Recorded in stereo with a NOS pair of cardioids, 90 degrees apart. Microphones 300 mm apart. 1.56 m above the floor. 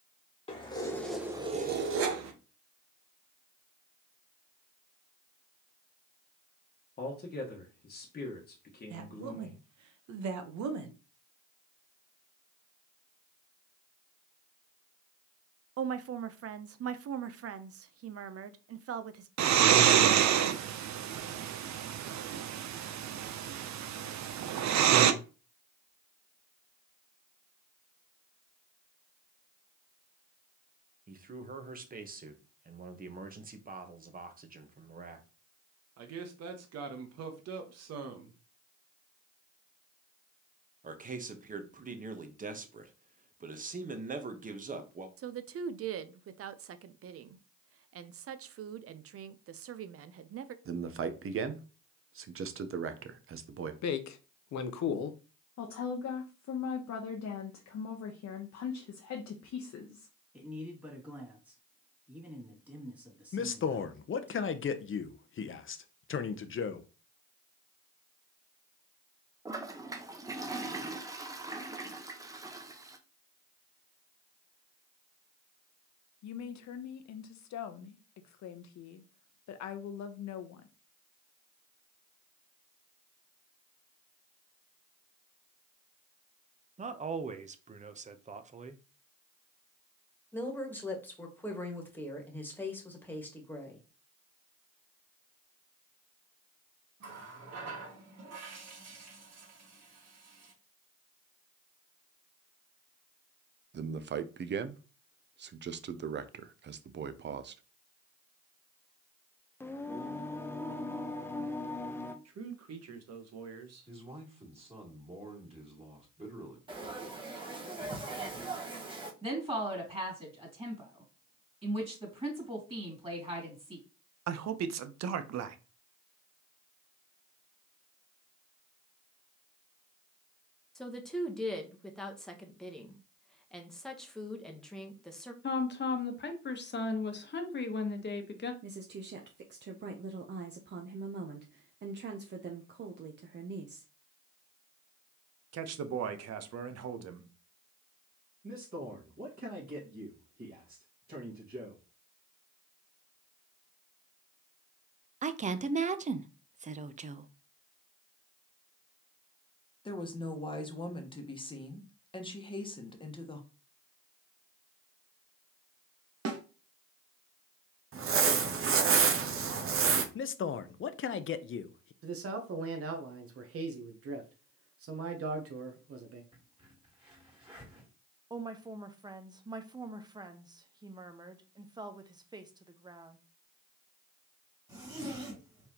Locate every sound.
0.5 s keys jangling: 20° left, 1.4 m; by 2.3 s 80° right, 0.9 m
7.0 s a man speaking: 30° left, 1.1 m
8.9 s a woman speaking: 70° right, 1.1 m
15.8 s a woman speaking: 50° right, 0.6 m
19.4 s snoring: 65° right, 0.6 m
31.1 s a man speaking: 30° right, 1.0 m
36.0 s a man speaking: 60° right, 0.9 m
40.8 s a man speaking: 25° right, 0.9 m
45.2 s a woman speaking: 50° right, 0.6 m
50.6 s a man speaking: 50° right, 0.8 m
53.8 s a man speaking: 65° left, 0.7 m
55.6 s a woman speaking: 65° left, 0.9 m
60.3 s a man speaking: 5° right, 2 m
63.3 s a man speaking: 40° left, 0.7 m
69.5 s a toilet flushing: 10° right, 0.7 m
76.2 s a woman speaking: 70° left, 0.8 m
86.8 s a man speaking: 25° right, 0.7 m
90.3 s a woman speaking: 5° left, 1.6 m
97.0 s a running tap: 60° right, 1.8 m
103.7 s a man speaking: 40° right, 0.6 m
109.6 s singing: 10° left, 0.5 m
112.2 s a man speaking: 55° right, 1.3 m
113.9 s a man speaking: 20° right, 2 m
116.7 s frying: 15° right, 1.2 m
119.2 s a woman speaking: 15° right, 2.5 m
124.3 s a man speaking: 60° right, 0.7 m
130.8 s a woman speaking: straight ahead, 0.9 m
135.4 s a woman speaking: 35° left, 1.0 m
138.6 s a woman speaking: 35° right, 0.7 m
145.5 s a man speaking: 60° right, 0.8 m
148.4 s a man speaking: 30° right, 1.6 m
155.2 s a woman speaking: 25° right, 0.5 m
159.8 s a woman speaking: 15° left, 1.1 m
166.2 s a snare drum: 55° right, 1.1 m
167.9 s crumpling: 45° right, 0.9 m
170.2 s a man speaking: 40° left, 0.6 m
172.0 s a man speaking: 50° right, 0.9 m
176.3 s a crack: 20° right, 2.5 m
178.3 s a woman speaking: 15° right, 0.8 m
184.7 s a zipper: 15° right, 2.5 m